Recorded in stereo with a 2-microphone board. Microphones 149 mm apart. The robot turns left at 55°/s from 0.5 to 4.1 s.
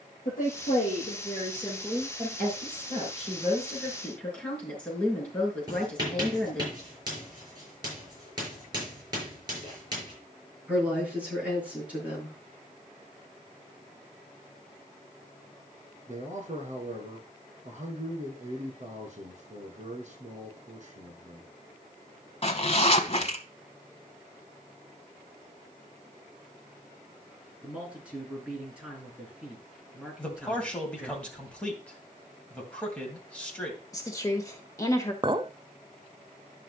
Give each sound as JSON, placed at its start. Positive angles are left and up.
{"t": 0.2, "sound": "a woman speaking", "azimuth_deg": 70, "distance_m": 8.0}
{"t": 2.4, "sound": "a woman speaking", "azimuth_deg": -95, "distance_m": 5.0}
{"t": 5.7, "sound": "writing", "side_deg": -30, "distance_m": 6.0}
{"t": 10.7, "sound": "a woman speaking", "side_deg": -10, "distance_m": 5.5}
{"t": 16.1, "sound": "a man speaking", "side_deg": -50, "distance_m": 5.0}
{"t": 22.4, "sound": "a zipper", "side_deg": 45, "distance_m": 1.0}
{"t": 27.6, "sound": "a man speaking", "side_deg": -5, "distance_m": 3.5}
{"t": 30.2, "sound": "a man speaking", "side_deg": 10, "distance_m": 2.5}
{"t": 33.9, "sound": "a woman speaking", "side_deg": 20, "distance_m": 1.3}
{"t": 35.2, "sound": "a clink", "side_deg": -30, "distance_m": 0.5}